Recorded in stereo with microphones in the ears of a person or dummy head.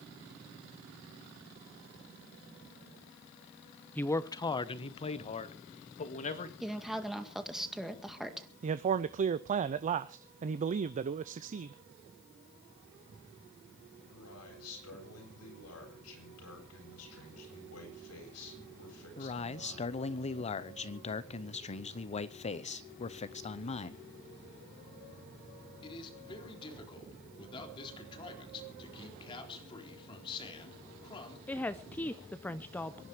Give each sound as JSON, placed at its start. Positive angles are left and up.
{"t": 4.0, "sound": "a man speaking", "side_deg": 10, "distance_m": 0.6}
{"t": 6.6, "sound": "a woman speaking", "side_deg": 0, "distance_m": 2.0}
{"t": 8.6, "sound": "a man speaking", "side_deg": -40, "distance_m": 0.5}
{"t": 14.1, "sound": "a man speaking", "side_deg": 90, "distance_m": 9.5}
{"t": 19.2, "sound": "a man speaking", "side_deg": 35, "distance_m": 0.8}
{"t": 25.8, "sound": "a man speaking", "side_deg": 25, "distance_m": 4.5}
{"t": 31.5, "sound": "a woman speaking", "side_deg": 10, "distance_m": 0.5}